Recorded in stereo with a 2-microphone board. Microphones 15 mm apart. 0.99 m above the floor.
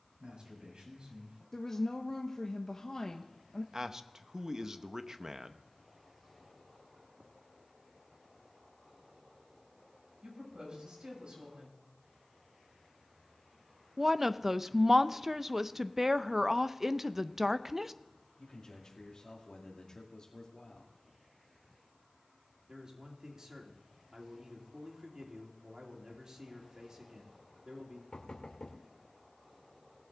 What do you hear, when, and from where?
0.2 s a man speaking: 85° right, 5.5 m
1.5 s a woman speaking: 35° left (ahead or behind), 0.9 m
3.7 s a man speaking: 30° right (ahead or behind), 0.7 m
10.2 s a woman speaking: 80° right, 6.5 m
14.0 s a woman speaking: 20° right (ahead or behind), 0.5 m
18.4 s a man speaking: 45° left (ahead or behind), 2 m
22.7 s a man speaking: 40° right (ahead or behind), 2.5 m
28.1 s knocking: 75° left (ahead or behind), 1.9 m